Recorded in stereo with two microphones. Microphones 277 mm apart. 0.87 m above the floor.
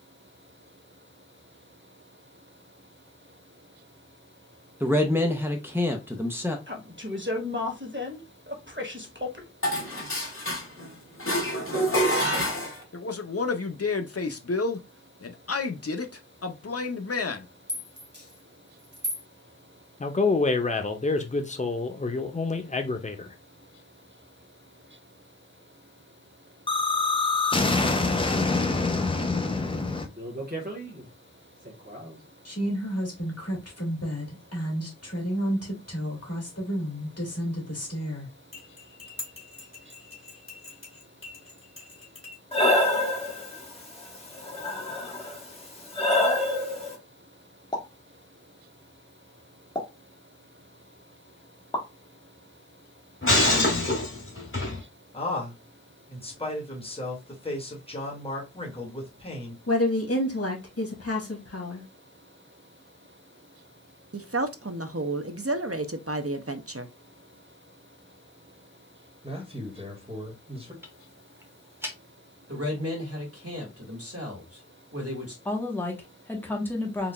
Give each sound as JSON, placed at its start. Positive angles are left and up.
{"t": 4.8, "sound": "a man speaking", "side_deg": -10, "distance_m": 0.5}
{"t": 6.7, "sound": "a woman speaking", "side_deg": -45, "distance_m": 1.1}
{"t": 9.6, "sound": "dishes clattering", "side_deg": 50, "distance_m": 1.3}
{"t": 12.9, "sound": "a man speaking", "side_deg": 60, "distance_m": 0.6}
{"t": 17.7, "sound": "a rattle", "side_deg": -40, "distance_m": 1.4}
{"t": 20.0, "sound": "a man speaking", "side_deg": 25, "distance_m": 0.6}
{"t": 26.7, "sound": "an explosion", "side_deg": 20, "distance_m": 0.6}
{"t": 30.2, "sound": "a man speaking", "side_deg": -35, "distance_m": 1.0}
{"t": 32.5, "sound": "a woman speaking", "side_deg": 65, "distance_m": 2.0}
{"t": 38.5, "sound": "cutlery clinking", "side_deg": 50, "distance_m": 2.0}
{"t": 42.5, "sound": "breathing", "side_deg": 20, "distance_m": 1.1}
{"t": 47.7, "sound": "a pop", "side_deg": 15, "distance_m": 1.1}
{"t": 53.2, "sound": "breaking glass", "side_deg": 45, "distance_m": 1.9}
{"t": 55.1, "sound": "a man speaking", "side_deg": 20, "distance_m": 1.5}
{"t": 59.7, "sound": "a woman speaking", "side_deg": 60, "distance_m": 1.6}
{"t": 64.1, "sound": "a woman speaking", "side_deg": -60, "distance_m": 0.5}
{"t": 69.2, "sound": "a man speaking", "side_deg": -20, "distance_m": 1.2}
{"t": 70.8, "sound": "ticking", "side_deg": -10, "distance_m": 0.9}
{"t": 72.5, "sound": "a man speaking", "side_deg": -60, "distance_m": 1.5}
{"t": 75.5, "sound": "a woman speaking", "side_deg": 5, "distance_m": 0.9}